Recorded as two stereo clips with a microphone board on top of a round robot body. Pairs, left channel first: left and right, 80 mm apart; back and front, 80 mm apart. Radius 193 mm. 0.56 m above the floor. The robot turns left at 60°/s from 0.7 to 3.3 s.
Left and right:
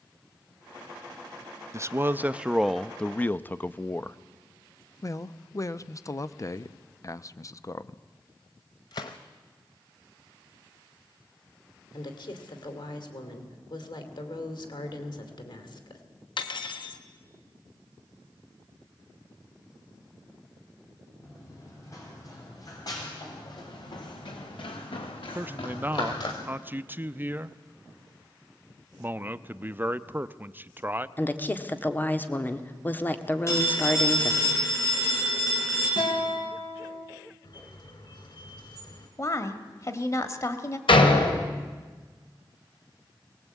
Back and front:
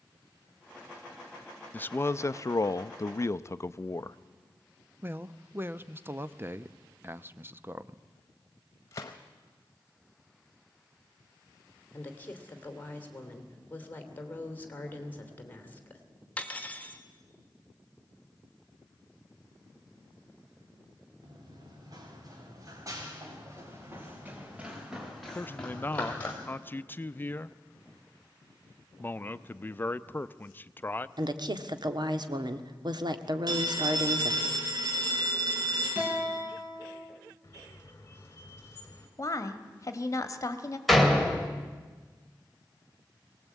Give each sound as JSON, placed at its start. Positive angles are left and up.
{"t": 1.7, "sound": "a man speaking", "azimuth_deg": -120, "distance_m": 0.7}
{"t": 5.0, "sound": "a man speaking", "azimuth_deg": 55, "distance_m": 0.8}
{"t": 8.9, "sound": "a gunshot", "azimuth_deg": 130, "distance_m": 0.5}
{"t": 11.9, "sound": "a woman speaking", "azimuth_deg": 115, "distance_m": 2.5}
{"t": 16.4, "sound": "cutlery clinking", "azimuth_deg": 105, "distance_m": 1.5}
{"t": 21.2, "sound": "running footsteps", "azimuth_deg": 40, "distance_m": 7.0}
{"t": 25.4, "sound": "a man speaking", "azimuth_deg": -135, "distance_m": 0.8}
{"t": 31.2, "sound": "a woman speaking", "azimuth_deg": 25, "distance_m": 1.6}
{"t": 33.5, "sound": "a phone ringing", "azimuth_deg": 35, "distance_m": 5.0}
{"t": 36.0, "sound": "a guitar", "azimuth_deg": 70, "distance_m": 4.5}
{"t": 37.4, "sound": "a squeak", "azimuth_deg": 120, "distance_m": 2.5}
{"t": 39.2, "sound": "a woman speaking", "azimuth_deg": 135, "distance_m": 1.9}
{"t": 40.9, "sound": "a door slam", "azimuth_deg": 90, "distance_m": 2.5}